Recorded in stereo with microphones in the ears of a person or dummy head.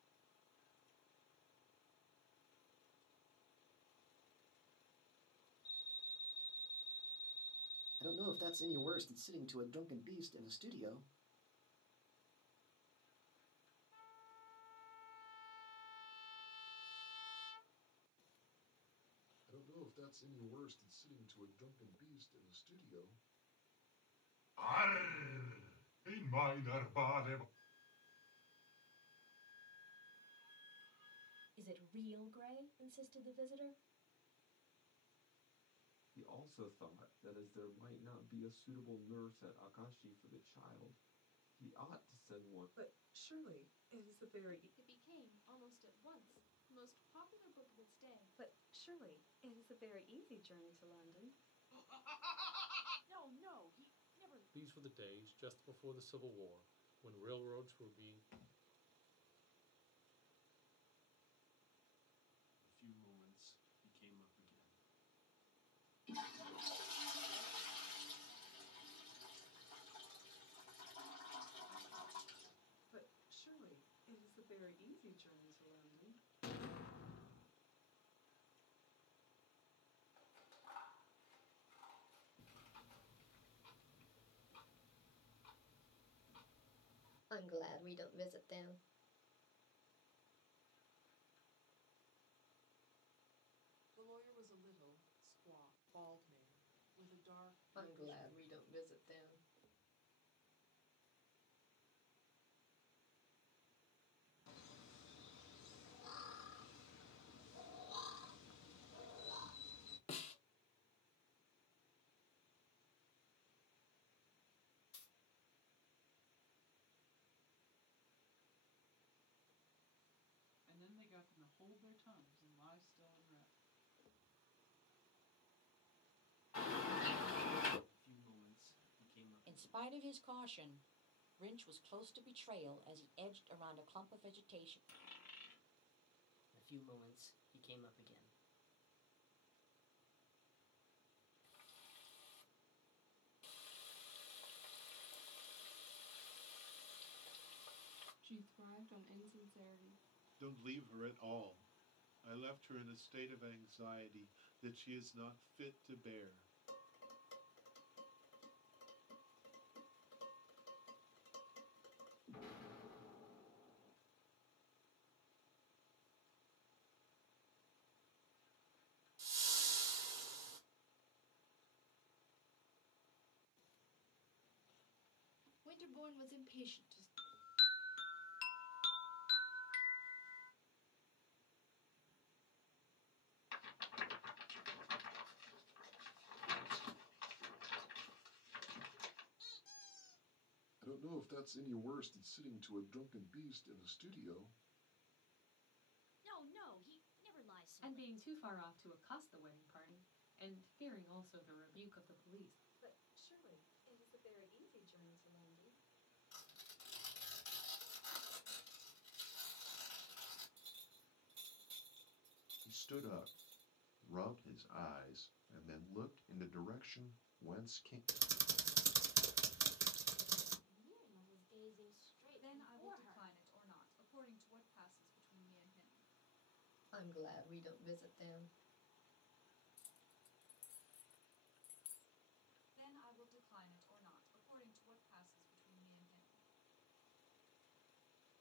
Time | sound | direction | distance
5.7 | an alarm | 60° left (ahead or behind) | 1.2 m
8.0 | a man speaking | 20° right (ahead or behind) | 0.7 m
13.9 | a trumpet | 40° left (ahead or behind) | 0.8 m
19.5 | a man speaking | 35° left (ahead or behind) | 1.5 m
24.6 | singing | 60° left (ahead or behind) | 2.0 m
27.5 | a flute | 10° left (ahead or behind) | 1.6 m
31.6 | a woman speaking | 50° right (ahead or behind) | 0.6 m
36.1 | a man speaking | 50° left (ahead or behind) | 1.6 m
42.8 | a woman speaking | 70° right (ahead or behind) | 1.0 m
44.8 | a woman speaking | 75° left (ahead or behind) | 1.2 m
48.4 | a woman speaking | 5° left (ahead or behind) | 0.7 m
51.7 | laughter | 15° left (ahead or behind) | 1.8 m
53.1 | a woman speaking | 10° right (ahead or behind) | 0.8 m
54.5 | a man speaking | 15° right (ahead or behind) | 0.6 m
58.3 | a thud | 45° left (ahead or behind) | 1.2 m
62.6 | a man speaking | 75° left (ahead or behind) | 1.6 m
66.1 | a toilet flushing | 35° left (ahead or behind) | 0.9 m
72.9 | a woman speaking | 80° left | 1.5 m
76.4 | an explosion | 50° left (ahead or behind) | 0.7 m
80.2 | scissors | 40° left (ahead or behind) | 1.0 m
82.4 | ticking | 50° left (ahead or behind) | 1.5 m
87.3 | a woman speaking | 15° left (ahead or behind) | 0.8 m
94.0 | a woman speaking | 50° right (ahead or behind) | 0.9 m
97.8 | a woman speaking | 40° left (ahead or behind) | 1.6 m
104.5 | laughter | 65° left (ahead or behind) | 1.0 m
110.1 | a snare drum | 35° left (ahead or behind) | 0.8 m
114.9 | a dropped coin | 60° left (ahead or behind) | 1.6 m
120.7 | a woman speaking | 5° left (ahead or behind) | 1.5 m
126.5 | a bird | 45° left (ahead or behind) | 1.9 m
127.9 | a man speaking | 80° left | 1.1 m
129.5 | a woman speaking | 30° right (ahead or behind) | 0.6 m
134.9 | a dropped coin | 45° left (ahead or behind) | 2 m
136.5 | a man speaking | 15° left (ahead or behind) | 1.1 m
141.4 | a running tap | 30° left (ahead or behind) | 1.1 m
148.2 | a woman speaking | 35° right (ahead or behind) | 0.5 m
150.4 | a man speaking | 35° right (ahead or behind) | 0.5 m
156.7 | dishes clattering | 75° left (ahead or behind) | 1.8 m
162.3 | an explosion | 45° left (ahead or behind) | 1.5 m
169.2 | a whoosh | 20° right (ahead or behind) | 0.6 m
175.7 | a woman speaking | 45° left (ahead or behind) | 1.2 m
177.2 | a chime | 45° left (ahead or behind) | 0.8 m
183.5 | a rattle | 55° left (ahead or behind) | 2.0 m
189.4 | a squeak | 30° left (ahead or behind) | 1.2 m
190.8 | a man speaking | 10° left (ahead or behind) | 1.4 m
196.2 | a woman speaking | 70° left (ahead or behind) | 0.7 m
197.8 | a woman speaking | 70° left (ahead or behind) | 1.7 m
202.8 | a woman speaking | 85° left | 1.7 m
206.3 | tearing paper | 80° left | 1.9 m
210.6 | a clink | 25° right (ahead or behind) | 0.6 m
212.7 | a man speaking | 50° left (ahead or behind) | 0.8 m
218.1 | typing on a keyboard | 15° right (ahead or behind) | 0.6 m
220.7 | a woman speaking | 85° left | 2.0 m
222.4 | a woman speaking | 50° left (ahead or behind) | 1.2 m
226.9 | a woman speaking | 85° left | 2 m
229.8 | keys jangling | 40° left (ahead or behind) | 0.6 m
232.8 | a woman speaking | 85° left | 2 m